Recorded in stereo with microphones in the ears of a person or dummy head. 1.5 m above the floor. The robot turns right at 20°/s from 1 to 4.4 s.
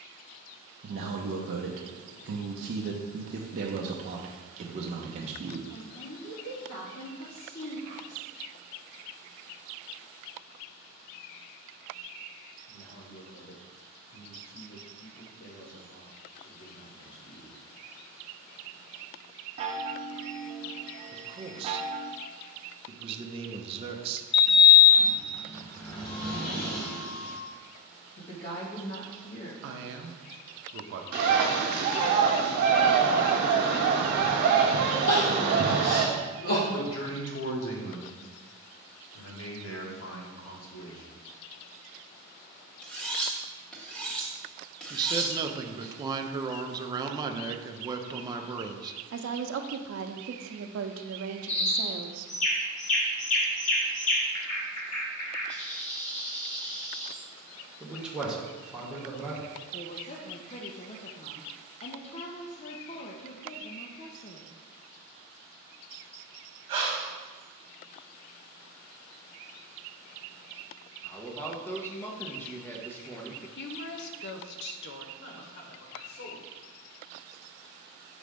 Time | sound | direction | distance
0.8 | a man speaking | 115° right | 0.6 m
5.7 | a woman speaking | 60° left (ahead or behind) | 3 m
12.7 | a man speaking | 85° left | 2.5 m
19.6 | a chime | 35° right (ahead or behind) | 0.5 m
21.1 | a man speaking | 35° right (ahead or behind) | 0.6 m
24.3 | a sliding door | 30° left (ahead or behind) | 1.8 m
28.2 | a woman speaking | 55° left (ahead or behind) | 2.5 m
29.6 | a man speaking | 75° right (ahead or behind) | 0.7 m
31.1 | a bird | 50° right (ahead or behind) | 0.8 m
35.1 | crying | 75° left (ahead or behind) | 3 m
36.7 | a man speaking | 80° left | 1.6 m
42.8 | cutlery clinking | 5° left (ahead or behind) | 1.7 m
44.9 | a man speaking | 25° right (ahead or behind) | 0.6 m
49.1 | a woman speaking | 70° right (ahead or behind) | 0.7 m
51.5 | a bird | 40° left (ahead or behind) | 1.8 m
57.8 | a man speaking | 5° right (ahead or behind) | 1.0 m
59.7 | a woman speaking | 40° left (ahead or behind) | 0.7 m
66.7 | breathing | 30° right (ahead or behind) | 1.0 m
71.0 | a man speaking | 15° left (ahead or behind) | 1.4 m
73.6 | a woman speaking | 65° left (ahead or behind) | 0.7 m
75.2 | a man speaking | 75° left (ahead or behind) | 1.3 m